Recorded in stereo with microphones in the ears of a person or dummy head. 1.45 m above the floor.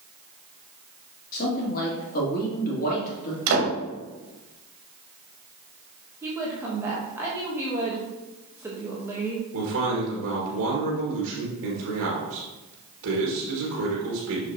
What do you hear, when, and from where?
1.3 s a man speaking: 45° left (ahead or behind), 2.5 m
3.5 s a door slam: 70° right (ahead or behind), 2 m
6.2 s a woman speaking: 10° right (ahead or behind), 1.0 m
9.5 s a man speaking: 80° right, 1.7 m